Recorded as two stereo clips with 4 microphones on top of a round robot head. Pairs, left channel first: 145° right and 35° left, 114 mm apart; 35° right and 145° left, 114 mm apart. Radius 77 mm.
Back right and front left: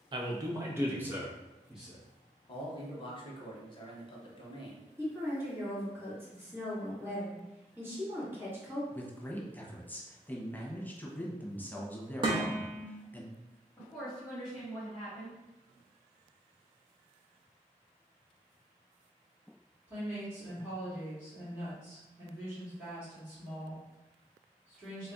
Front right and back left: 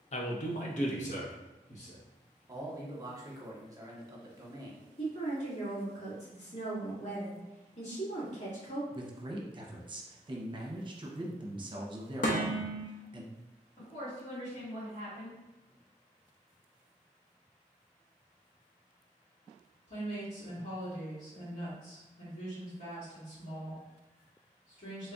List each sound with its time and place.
0.1 s a man speaking: 15° right, 0.7 m; by 2.0 s 55° right, 1.4 m
2.5 s a man speaking: 170° right, 1.0 m
5.0 s a woman speaking: 40° right, 2.0 m
8.9 s a man speaking: 145° left, 0.8 m
12.2 s dishes clattering: 20° right, 0.7 m
13.8 s a woman speaking: 70° right, 1.7 m
19.9 s a woman speaking: 50° right, 2.0 m